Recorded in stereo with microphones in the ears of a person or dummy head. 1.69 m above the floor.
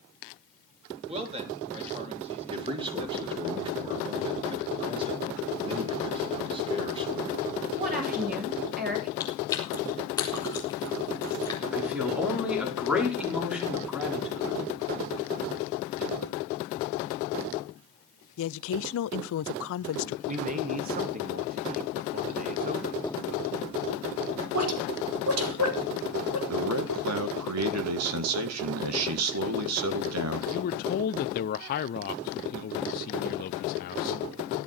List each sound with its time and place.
1.1 s a man speaking: 30° right (ahead or behind), 3.5 m
2.5 s a man speaking: 25° right (ahead or behind), 3.5 m
7.7 s a woman speaking: 45° right (ahead or behind), 8 m
9.2 s chewing: 20° left (ahead or behind), 4 m
11.7 s a man speaking: centre (ahead or behind), 5 m
18.4 s a woman speaking: 70° left (ahead or behind), 0.7 m
20.3 s a man speaking: 40° right (ahead or behind), 1.2 m
24.5 s a woman speaking: 85° right, 5 m
26.5 s a man speaking: 75° right (ahead or behind), 1.5 m
30.5 s a man speaking: 50° left (ahead or behind), 0.8 m